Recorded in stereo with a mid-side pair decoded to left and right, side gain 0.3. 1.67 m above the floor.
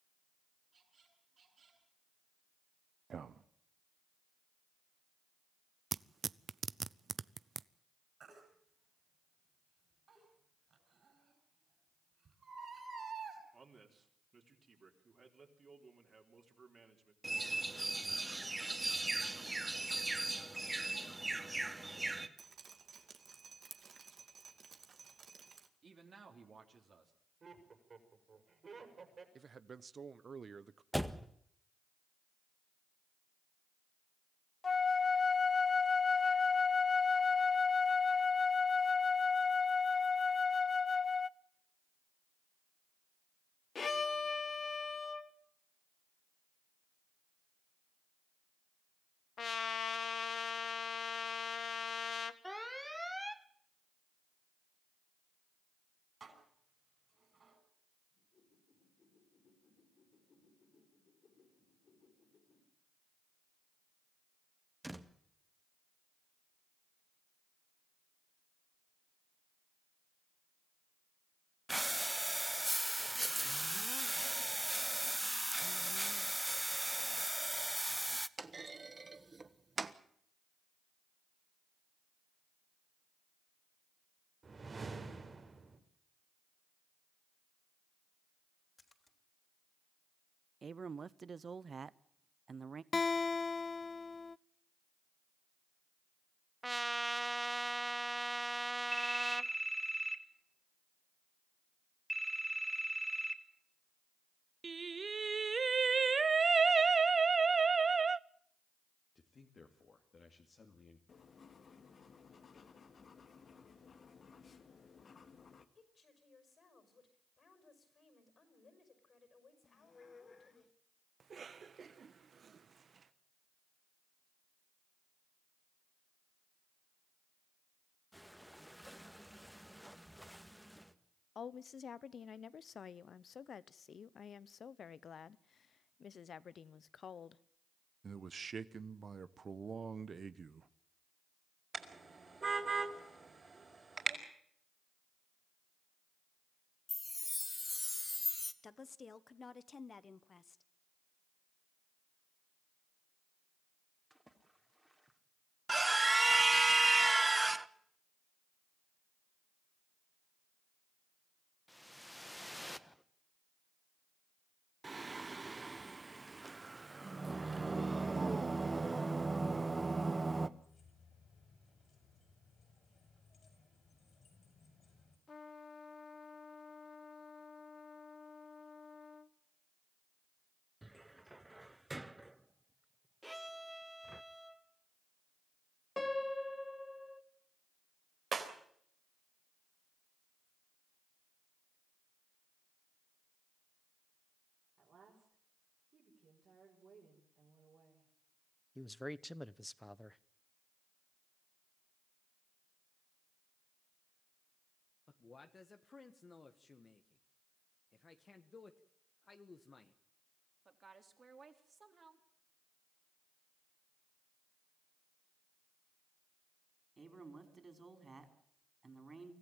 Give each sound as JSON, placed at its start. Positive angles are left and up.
{"t": 0.7, "sound": "a squeak", "azimuth_deg": -55, "distance_m": 7.5}
{"t": 3.1, "sound": "a man speaking", "azimuth_deg": -65, "distance_m": 0.9}
{"t": 5.9, "sound": "tearing paper", "azimuth_deg": -55, "distance_m": 0.6}
{"t": 8.2, "sound": "a baby crying", "azimuth_deg": -65, "distance_m": 9.0}
{"t": 13.5, "sound": "a man speaking", "azimuth_deg": -50, "distance_m": 4.5}
{"t": 17.2, "sound": "a bird", "azimuth_deg": -25, "distance_m": 2.5}
{"t": 22.4, "sound": "dripping", "azimuth_deg": -65, "distance_m": 2.5}
{"t": 25.8, "sound": "a man speaking", "azimuth_deg": -60, "distance_m": 4.0}
{"t": 27.4, "sound": "laughter", "azimuth_deg": -55, "distance_m": 6.0}
{"t": 29.4, "sound": "a man speaking", "azimuth_deg": -55, "distance_m": 1.0}
{"t": 30.9, "sound": "a door slam", "azimuth_deg": 5, "distance_m": 1.8}
{"t": 34.6, "sound": "a flute", "azimuth_deg": 50, "distance_m": 0.7}
{"t": 43.8, "sound": "a violin", "azimuth_deg": 55, "distance_m": 1.7}
{"t": 49.4, "sound": "a trumpet", "azimuth_deg": 65, "distance_m": 1.3}
{"t": 52.4, "sound": "an alarm", "azimuth_deg": 5, "distance_m": 1.5}
{"t": 56.2, "sound": "dishes clattering", "azimuth_deg": -50, "distance_m": 6.0}
{"t": 58.1, "sound": "a whoosh", "azimuth_deg": 70, "distance_m": 6.5}
{"t": 64.8, "sound": "a door slam", "azimuth_deg": -15, "distance_m": 1.9}
{"t": 71.7, "sound": "breathing", "azimuth_deg": -10, "distance_m": 1.0}
{"t": 78.4, "sound": "a clunk", "azimuth_deg": -40, "distance_m": 1.3}
{"t": 84.4, "sound": "a whoosh", "azimuth_deg": -50, "distance_m": 3.0}
{"t": 88.8, "sound": "a splash", "azimuth_deg": 30, "distance_m": 3.5}
{"t": 90.6, "sound": "a man speaking", "azimuth_deg": -50, "distance_m": 0.6}
{"t": 92.9, "sound": "a guitar", "azimuth_deg": 45, "distance_m": 0.6}
{"t": 96.6, "sound": "a trumpet", "azimuth_deg": -15, "distance_m": 1.0}
{"t": 98.9, "sound": "a phone ringing", "azimuth_deg": -10, "distance_m": 3.5}
{"t": 104.6, "sound": "singing", "azimuth_deg": -45, "distance_m": 0.5}
{"t": 109.2, "sound": "a man speaking", "azimuth_deg": 60, "distance_m": 2.5}
{"t": 111.1, "sound": "writing", "azimuth_deg": 65, "distance_m": 1.9}
{"t": 115.8, "sound": "a woman speaking", "azimuth_deg": 60, "distance_m": 5.5}
{"t": 119.6, "sound": "a squeak", "azimuth_deg": 55, "distance_m": 1.7}
{"t": 121.2, "sound": "a cough", "azimuth_deg": -60, "distance_m": 1.4}
{"t": 128.1, "sound": "breathing", "azimuth_deg": 0, "distance_m": 2.0}
{"t": 131.3, "sound": "a woman speaking", "azimuth_deg": 70, "distance_m": 0.8}
{"t": 138.0, "sound": "a man speaking", "azimuth_deg": -55, "distance_m": 1.0}
{"t": 141.7, "sound": "a car horn", "azimuth_deg": -45, "distance_m": 4.5}
{"t": 146.9, "sound": "a chime", "azimuth_deg": 25, "distance_m": 1.5}
{"t": 148.6, "sound": "a woman speaking", "azimuth_deg": 50, "distance_m": 1.2}
{"t": 154.1, "sound": "a splash", "azimuth_deg": -5, "distance_m": 3.0}
{"t": 155.7, "sound": "a scream", "azimuth_deg": -25, "distance_m": 1.4}
{"t": 161.7, "sound": "a whoosh", "azimuth_deg": 10, "distance_m": 1.3}
{"t": 164.8, "sound": "singing", "azimuth_deg": -35, "distance_m": 1.3}
{"t": 170.6, "sound": "keys jangling", "azimuth_deg": 65, "distance_m": 6.5}
{"t": 175.3, "sound": "a trumpet", "azimuth_deg": 50, "distance_m": 1.2}
{"t": 180.8, "sound": "a cupboard door", "azimuth_deg": -15, "distance_m": 1.0}
{"t": 183.2, "sound": "a violin", "azimuth_deg": 0, "distance_m": 2.0}
{"t": 186.0, "sound": "a piano", "azimuth_deg": 25, "distance_m": 2.5}
{"t": 188.3, "sound": "breaking glass", "azimuth_deg": -60, "distance_m": 3.5}
{"t": 194.8, "sound": "a woman speaking", "azimuth_deg": -65, "distance_m": 6.0}
{"t": 198.8, "sound": "a man speaking", "azimuth_deg": 10, "distance_m": 0.9}
{"t": 205.1, "sound": "a man speaking", "azimuth_deg": 45, "distance_m": 1.5}
{"t": 210.7, "sound": "a woman speaking", "azimuth_deg": -50, "distance_m": 3.5}
{"t": 217.0, "sound": "a man speaking", "azimuth_deg": -40, "distance_m": 5.0}